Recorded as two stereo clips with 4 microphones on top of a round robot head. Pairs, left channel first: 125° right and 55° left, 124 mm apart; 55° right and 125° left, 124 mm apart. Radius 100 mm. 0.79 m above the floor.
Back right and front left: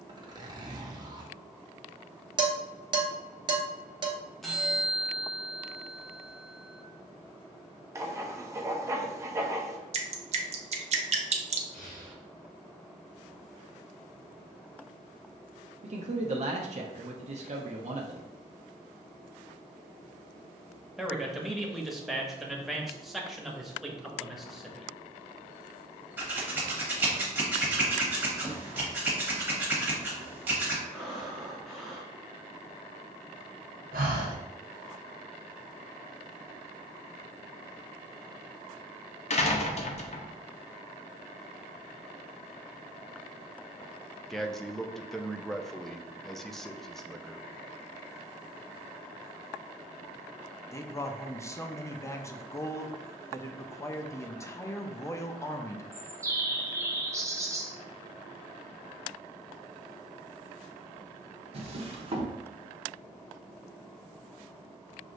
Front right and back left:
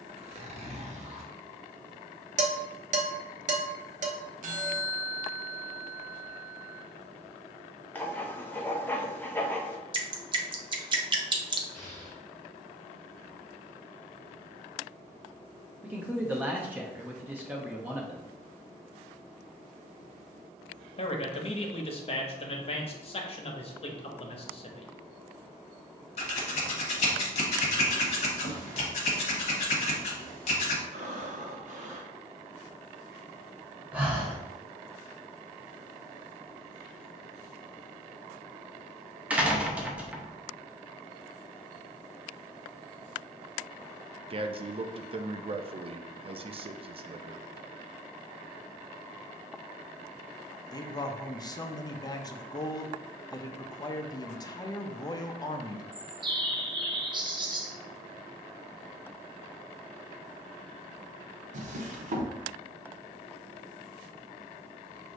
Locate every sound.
0.1 s a zipper: 105° left, 1.2 m
2.4 s dishes clattering: 105° left, 1.0 m
4.4 s a bell: 145° left, 0.8 m
8.0 s writing: 10° left, 1.0 m
9.9 s dripping: 80° left, 0.8 m
11.7 s breathing: 140° right, 2 m
15.8 s a man speaking: 50° left, 0.8 m
21.0 s a man speaking: 35° right, 1.2 m
26.2 s scissors: 20° right, 0.7 m
30.9 s breathing: 145° left, 1.1 m
33.9 s breathing: 50° left, 0.7 m
39.3 s a door slam: 155° right, 0.7 m
44.3 s a man speaking: 145° left, 0.5 m
50.7 s a man speaking: 80° right, 0.7 m
55.9 s a bird: 105° left, 1.0 m
61.5 s a drawer: 100° left, 0.7 m